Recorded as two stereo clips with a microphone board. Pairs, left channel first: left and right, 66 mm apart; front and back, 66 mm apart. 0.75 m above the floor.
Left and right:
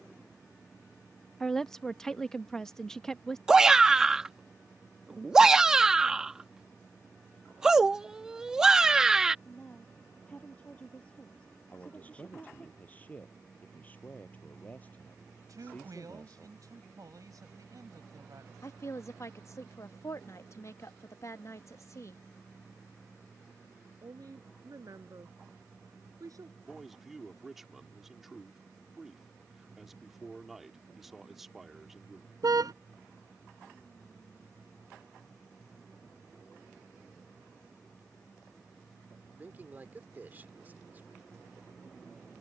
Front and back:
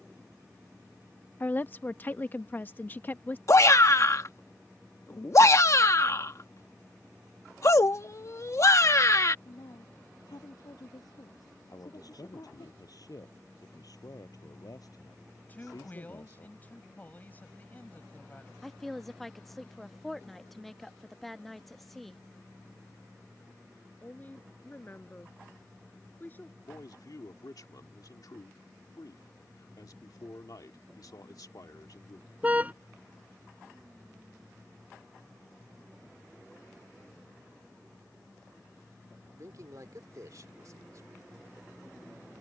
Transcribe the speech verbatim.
Her lips were tightly compressed, and she kept whispering. Hoo-yah! Woo-yah! Hoo-wah! No, haven't told you this first. I will discredit you with this ship if you swear to arrest him. Two wheels and two pulleys at the end of the rudder. I feel as if I could sleep for a fortnight to make up for the bad nights at sea. Only remember, we shall... Boy's view of Richmond was in truth brief, as before night he saw its spires and ruins. Thinking like a fish.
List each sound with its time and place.
1.4 s a woman speaking: 15° left
3.5 s a shout: 15° right
9.4 s a woman speaking: 20° left
11.7 s a man speaking: 25° left
15.5 s a man speaking: 65° right
18.6 s a woman speaking: 85° left
24.0 s a woman speaking: 65° right
26.6 s a man speaking: 5° right
32.4 s a car horn: 110° right
39.4 s a man speaking: 150° right